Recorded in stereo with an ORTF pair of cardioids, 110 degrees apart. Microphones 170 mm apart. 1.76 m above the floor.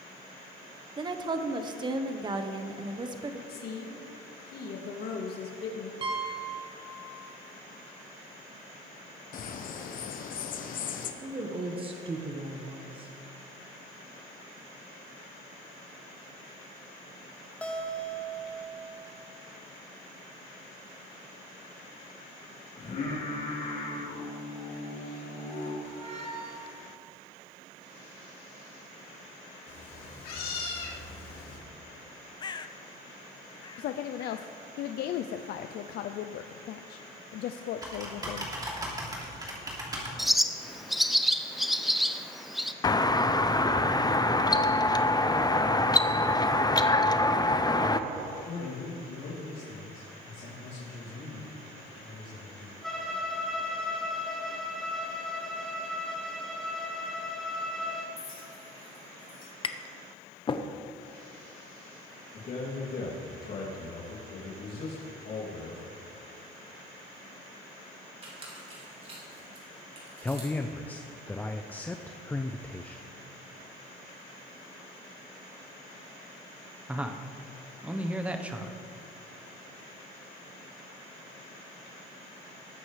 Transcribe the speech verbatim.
Then I told him of Stim and Gaudian, and I whispered, "See, he of the rose is bidden." You're an old stupid old ones. Like anyone else, he would gaily set fire to a cot of woodwork or thatch, and just scorch those within. Again and again, he tried to melt it, but it resisted all their effort. Tell the Empress that I accept her invitation. Aha, only hear that, Charlotte.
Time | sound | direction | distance
1.0 | a woman speaking | 25° right | 1.1 m
3.5 | a woman speaking | 70° left | 2.5 m
6.0 | a piano | 30° right | 1.8 m
9.3 | a bird | 55° left | 1.1 m
11.2 | a woman speaking | 30° right | 1.5 m
17.6 | a guitar | 5° left | 1.2 m
22.8 | singing | 50° left | 3.5 m
25.8 | a squeak | 40° right | 2.5 m
29.7 | a cat meowing | 70° left | 3 m
32.4 | a bird | 25° left | 0.6 m
33.8 | a woman speaking | 70° left | 0.5 m
37.8 | typing on a keyboard | 20° right | 3 m
40.2 | a bird | straight ahead | 0.6 m
42.8 | a doorbell | 25° left | 0.5 m
48.3 | a man speaking | 50° left | 3 m
52.8 | a violin | straight ahead | 3 m
58.2 | a clink | 55° left | 2.5 m
59.6 | tapping | 30° left | 0.8 m
62.3 | a man speaking | 55° left | 3 m
68.2 | a squeak | 35° right | 4 m
70.2 | a man speaking | 10° left | 0.6 m
76.9 | a man speaking | 10° right | 1.0 m